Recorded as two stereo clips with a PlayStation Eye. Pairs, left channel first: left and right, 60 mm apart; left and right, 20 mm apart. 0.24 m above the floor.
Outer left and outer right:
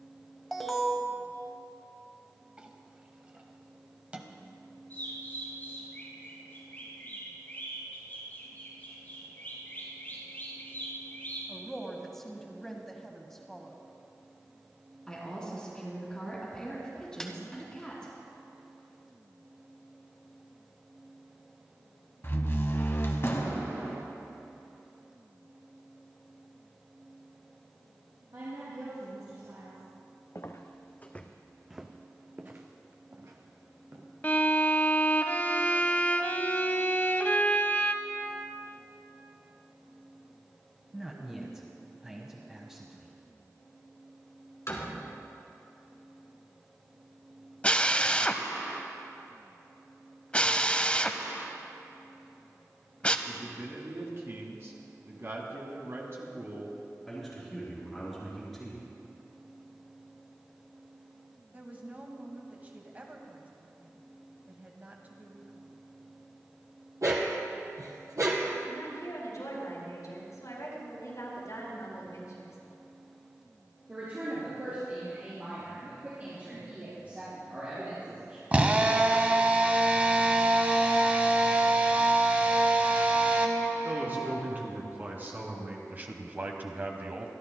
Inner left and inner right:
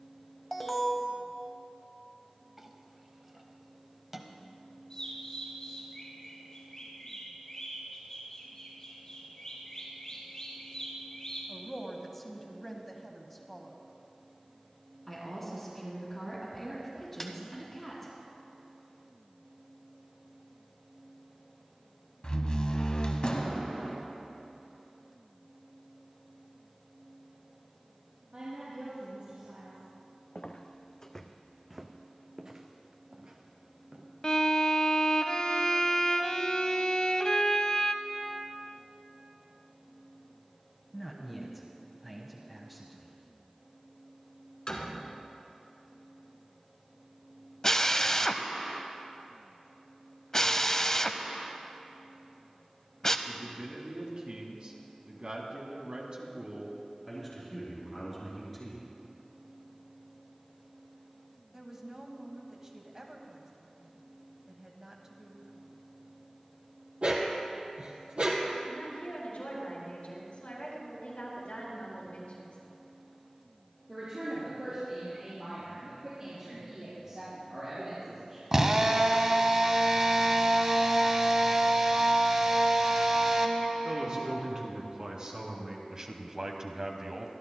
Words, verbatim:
A roar that seemed to rend the heavens followed. I also secured in the car a pair of pigeons and a cat. I am not guilty, Mister Styles. Not yet, I answered absently. The divinity of kings, the God-given right to rule. I used to hear you when I was making tea. There was no moment that she had ever glanced at him that had not to be recalled. Because I'm here on a joyride, Major, so I reckon we'll leave out the diamond motivations. The return of the first theme in A minor and the quick answer in E at the second are evidences of... Bella spoken to reply sullenly, I shouldn't like to have the all...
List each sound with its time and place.
0.5 s an alarm: centre (ahead or behind), 1.3 m
2.6 s a clink: 20° right (ahead or behind), 0.9 m
4.9 s a bird: 30° left (ahead or behind), 5 m
11.5 s a woman speaking: 5° left (ahead or behind), 1.3 m
15.1 s a woman speaking: 10° left (ahead or behind), 2.5 m
17.2 s a snare drum: 5° left (ahead or behind), 1.0 m
22.2 s a door slam: 45° left (ahead or behind), 0.9 m
28.3 s a woman speaking: 70° right (ahead or behind), 3.5 m
30.4 s footsteps: 55° left (ahead or behind), 1.1 m; by 34.1 s 55° right (ahead or behind), 2.5 m
34.2 s a violin: 30° left (ahead or behind), 0.6 m
40.9 s a man speaking: 10° right (ahead or behind), 1.2 m
44.7 s a door slam: 50° left (ahead or behind), 2 m
47.6 s a drill: 20° left (ahead or behind), 0.5 m
53.3 s a man speaking: 50° right (ahead or behind), 2 m
57.1 s a man speaking: 5° left (ahead or behind), 3.5 m
61.5 s a woman speaking: 30° right (ahead or behind), 1.3 m
67.0 s a dog barking: 60° right (ahead or behind), 1.9 m
68.7 s a woman speaking: 70° left (ahead or behind), 4.5 m
73.9 s a woman speaking: 30° right (ahead or behind), 4 m
78.5 s a drill: 25° right (ahead or behind), 1.0 m
83.8 s a man speaking: 35° right (ahead or behind), 2.5 m
85.9 s a man speaking: 30° right (ahead or behind), 1.1 m